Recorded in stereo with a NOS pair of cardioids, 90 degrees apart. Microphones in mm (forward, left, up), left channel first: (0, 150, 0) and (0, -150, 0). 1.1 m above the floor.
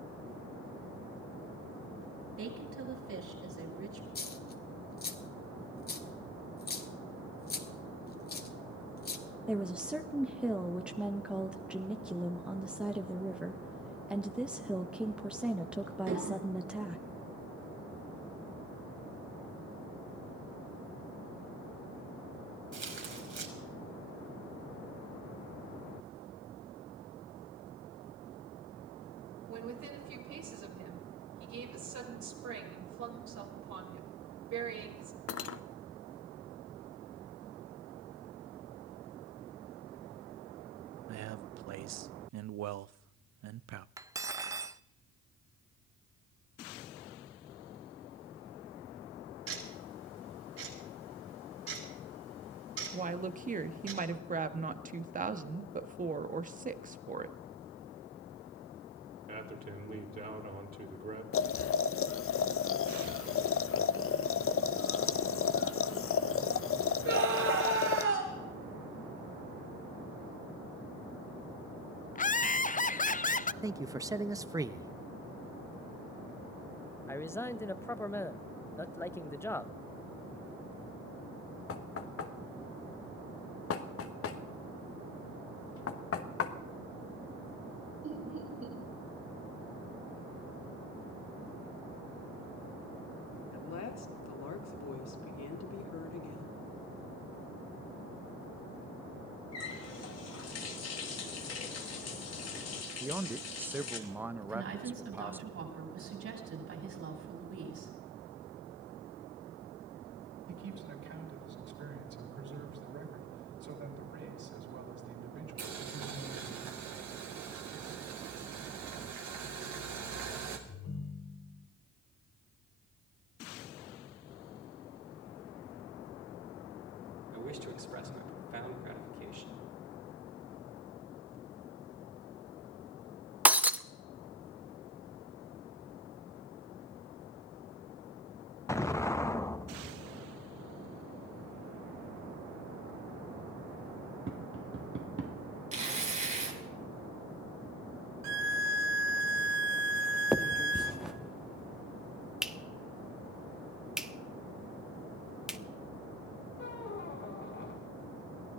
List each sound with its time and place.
2.4 s a woman speaking: 50° right, 9.5 m
4.2 s a dropped coin: 35° left, 1.8 m
9.5 s a woman speaking: 5° right, 1.1 m
16.1 s dishes clattering: 45° right, 7.5 m
22.7 s tearing paper: 35° right, 5 m
29.5 s a woman speaking: 70° right, 5.5 m
35.3 s cutlery clinking: 55° left, 1.0 m
41.1 s a man speaking: 60° right, 0.6 m
44.0 s cutlery clinking: 10° right, 0.6 m
49.5 s ticking: 55° right, 9 m
52.9 s a woman speaking: 25° right, 1.5 m
59.3 s a man speaking: 30° right, 4 m
61.3 s boiling: 45° left, 0.6 m
67.0 s a scream: 45° right, 8.5 m
72.2 s laughter: 25° left, 0.7 m
73.6 s a man speaking: 10° right, 0.9 m
77.1 s a man speaking: 10° left, 0.6 m
81.7 s knocking: 50° left, 1.4 m
88.0 s laughter: 50° right, 5 m
93.5 s a woman speaking: 60° left, 2.5 m
99.5 s a running tap: 55° left, 3 m
103.0 s a man speaking: 5° right, 0.7 m
104.4 s a woman speaking: 50° right, 8.5 m
110.5 s a man speaking: 50° right, 7 m
115.6 s boiling: 70° right, 3.5 m
120.7 s a ringtone: 60° left, 3.5 m
127.3 s a man speaking: 50° right, 5.5 m
133.4 s breaking glass: 5° right, 0.7 m
138.7 s an explosion: 10° left, 0.7 m
144.3 s tapping: 40° right, 2 m
145.7 s tearing paper: 25° right, 4 m
148.2 s a violin: 65° right, 1.3 m
150.3 s a finger snap: straight ahead, 1.2 m
156.6 s a squeak: 40° left, 2.5 m